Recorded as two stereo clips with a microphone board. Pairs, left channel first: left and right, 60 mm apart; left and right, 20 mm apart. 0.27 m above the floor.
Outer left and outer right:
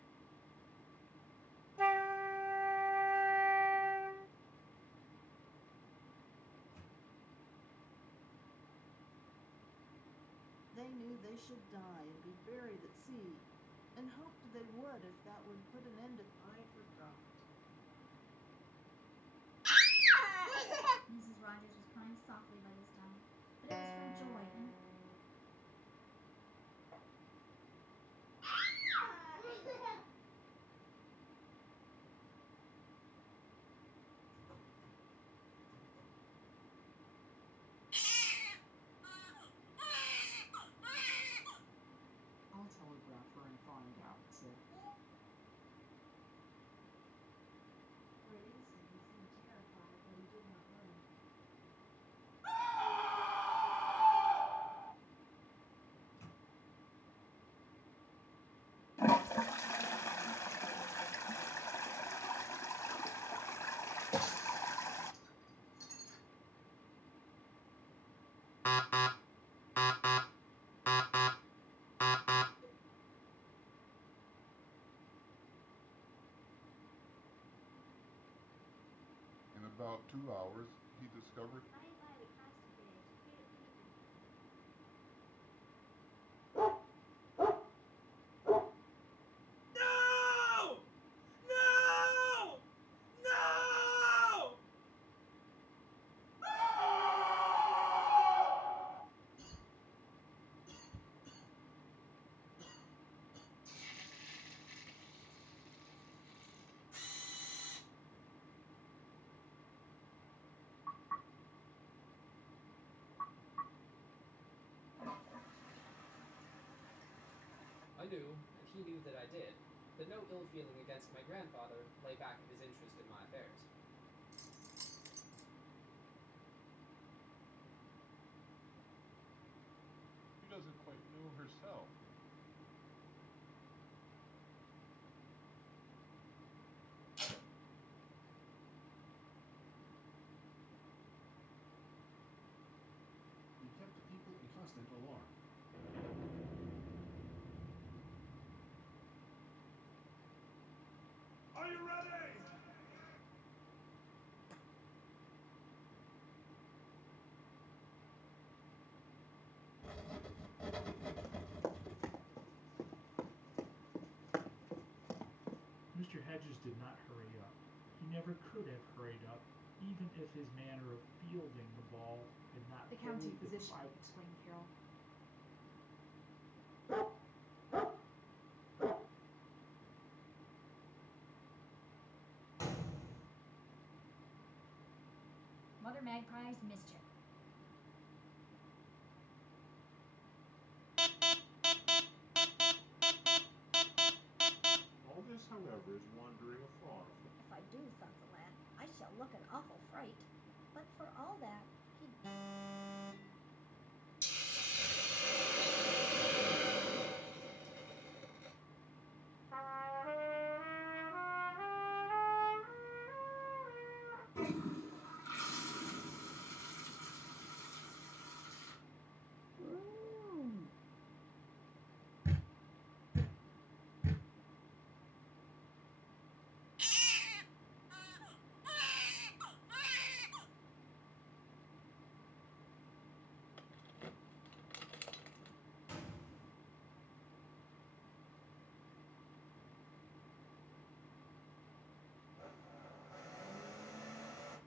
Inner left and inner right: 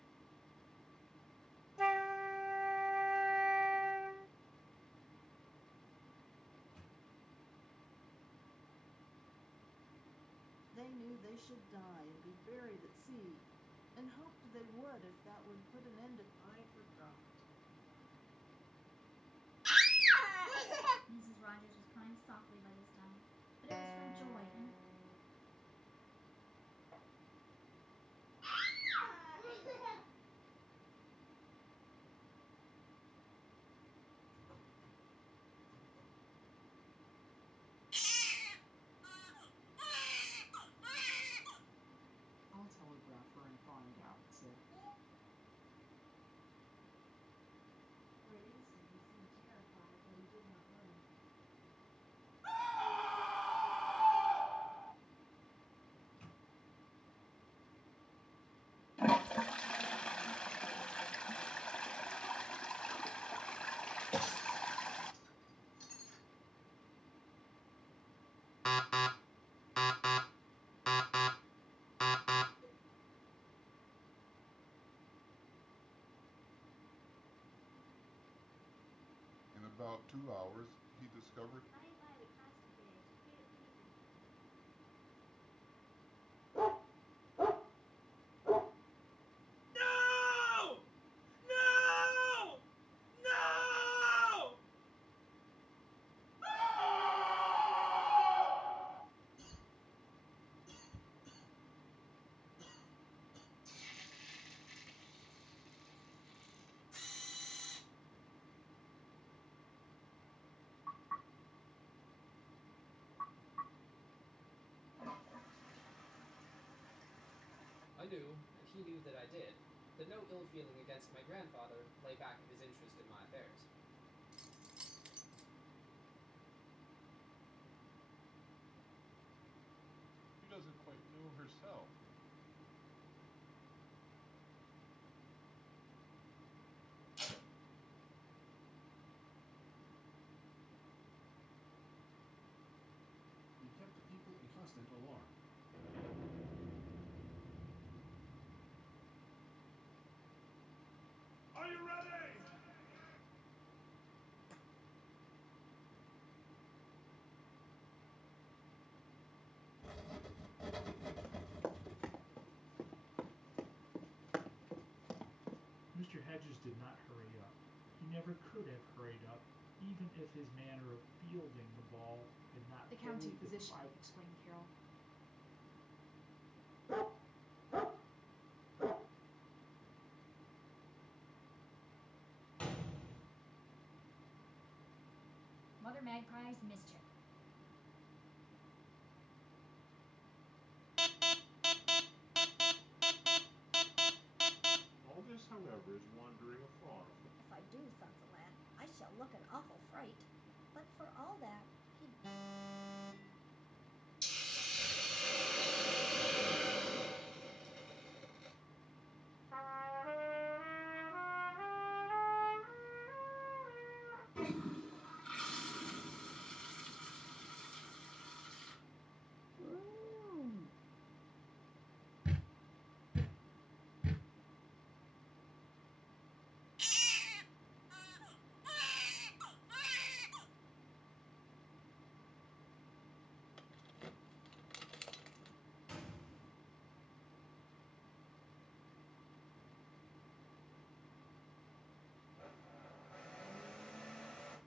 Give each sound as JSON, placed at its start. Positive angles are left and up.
{"t": 1.8, "sound": "a flute", "side_deg": -25, "distance_m": 0.6}
{"t": 6.5, "sound": "a microwave", "side_deg": 55, "distance_m": 6.0}
{"t": 10.7, "sound": "a woman speaking", "side_deg": 0, "distance_m": 2.0}
{"t": 16.4, "sound": "a woman speaking", "side_deg": 60, "distance_m": 4.0}
{"t": 19.6, "sound": "a scream", "side_deg": -10, "distance_m": 1.5}
{"t": 21.1, "sound": "a woman speaking", "side_deg": 65, "distance_m": 3.0}
{"t": 23.7, "sound": "a guitar", "side_deg": 0, "distance_m": 1.0}
{"t": 26.9, "sound": "tapping", "side_deg": 40, "distance_m": 3.0}
{"t": 28.4, "sound": "a scream", "side_deg": 25, "distance_m": 4.0}
{"t": 34.3, "sound": "a drawer", "side_deg": 50, "distance_m": 6.5}
{"t": 37.9, "sound": "a baby crying", "side_deg": 30, "distance_m": 1.7}
{"t": 42.5, "sound": "a woman speaking", "side_deg": -5, "distance_m": 2.0}
{"t": 44.7, "sound": "a child speaking", "side_deg": 65, "distance_m": 4.5}
{"t": 48.2, "sound": "a woman speaking", "side_deg": 20, "distance_m": 3.0}
{"t": 52.4, "sound": "a scream", "side_deg": 20, "distance_m": 3.0}
{"t": 56.0, "sound": "a microwave", "side_deg": 60, "distance_m": 1.7}
{"t": 59.0, "sound": "a toilet flushing", "side_deg": 55, "distance_m": 0.5}
{"t": 64.1, "sound": "breaking glass", "side_deg": 60, "distance_m": 3.5}
{"t": 68.7, "sound": "an alarm", "side_deg": 35, "distance_m": 1.5}
{"t": 72.6, "sound": "a cowbell", "side_deg": 20, "distance_m": 3.0}
{"t": 79.5, "sound": "a man speaking", "side_deg": -30, "distance_m": 1.1}
{"t": 81.7, "sound": "a woman speaking", "side_deg": 20, "distance_m": 2.5}
{"t": 86.5, "sound": "a dog barking", "side_deg": 25, "distance_m": 3.0}
{"t": 89.8, "sound": "a scream", "side_deg": 70, "distance_m": 2.5}
{"t": 96.4, "sound": "a scream", "side_deg": 70, "distance_m": 3.5}
{"t": 99.4, "sound": "a cough", "side_deg": 25, "distance_m": 5.0}
{"t": 103.7, "sound": "frying", "side_deg": 30, "distance_m": 5.5}
{"t": 106.9, "sound": "a drill", "side_deg": 35, "distance_m": 7.5}
{"t": 110.9, "sound": "knocking", "side_deg": 30, "distance_m": 7.5}
{"t": 115.0, "sound": "a toilet flushing", "side_deg": 35, "distance_m": 4.5}
{"t": 118.0, "sound": "a man speaking", "side_deg": 35, "distance_m": 5.5}
{"t": 124.3, "sound": "keys jangling", "side_deg": -50, "distance_m": 1.6}
{"t": 130.4, "sound": "a man speaking", "side_deg": -25, "distance_m": 1.2}
{"t": 137.2, "sound": "tape being pulled", "side_deg": 10, "distance_m": 2.0}
{"t": 143.6, "sound": "a man speaking", "side_deg": 35, "distance_m": 7.5}
{"t": 145.7, "sound": "an explosion", "side_deg": 30, "distance_m": 4.5}
{"t": 151.5, "sound": "a shout", "side_deg": 70, "distance_m": 3.0}
{"t": 154.5, "sound": "chopping", "side_deg": 20, "distance_m": 5.0}
{"t": 159.8, "sound": "writing", "side_deg": 15, "distance_m": 1.3}
{"t": 161.2, "sound": "running footsteps", "side_deg": 85, "distance_m": 3.0}
{"t": 165.9, "sound": "a man speaking", "side_deg": 20, "distance_m": 3.5}
{"t": 172.9, "sound": "a woman speaking", "side_deg": 45, "distance_m": 2.5}
{"t": 176.9, "sound": "a dog barking", "side_deg": 15, "distance_m": 0.7}
{"t": 182.6, "sound": "a gunshot", "side_deg": 65, "distance_m": 1.8}
{"t": 185.8, "sound": "a woman speaking", "side_deg": 10, "distance_m": 1.8}
{"t": 191.0, "sound": "an alarm", "side_deg": -15, "distance_m": 1.1}
{"t": 195.0, "sound": "a man speaking", "side_deg": 60, "distance_m": 2.0}
{"t": 197.4, "sound": "a woman speaking", "side_deg": 20, "distance_m": 1.4}
{"t": 202.2, "sound": "an alarm", "side_deg": 35, "distance_m": 6.0}
{"t": 204.2, "sound": "a hiss", "side_deg": 45, "distance_m": 3.0}
{"t": 209.5, "sound": "a trumpet", "side_deg": 55, "distance_m": 4.5}
{"t": 214.3, "sound": "a toilet flushing", "side_deg": 60, "distance_m": 2.5}
{"t": 219.6, "sound": "a cat meowing", "side_deg": -80, "distance_m": 0.5}
{"t": 222.2, "sound": "a thud", "side_deg": -50, "distance_m": 2.0}
{"t": 226.8, "sound": "a baby crying", "side_deg": -20, "distance_m": 0.8}
{"t": 233.6, "sound": "keys jangling", "side_deg": 30, "distance_m": 0.7}
{"t": 235.9, "sound": "a gunshot", "side_deg": 50, "distance_m": 3.5}
{"t": 242.4, "sound": "a blender", "side_deg": 75, "distance_m": 3.0}